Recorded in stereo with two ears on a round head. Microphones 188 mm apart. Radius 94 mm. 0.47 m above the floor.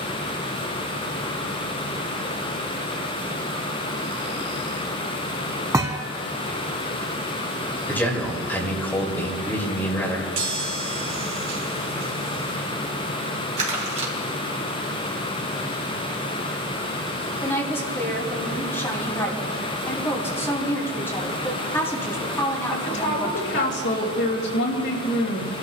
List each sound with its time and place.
5.7 s a thud: 15° right (ahead or behind), 0.9 m
7.9 s a man speaking: 10° left (ahead or behind), 2.5 m
10.4 s a chime: 65° right (ahead or behind), 2.5 m
13.6 s crumpling: 35° right (ahead or behind), 3.5 m
17.4 s a woman speaking: 10° left (ahead or behind), 3 m
22.7 s a woman speaking: 55° left (ahead or behind), 2.5 m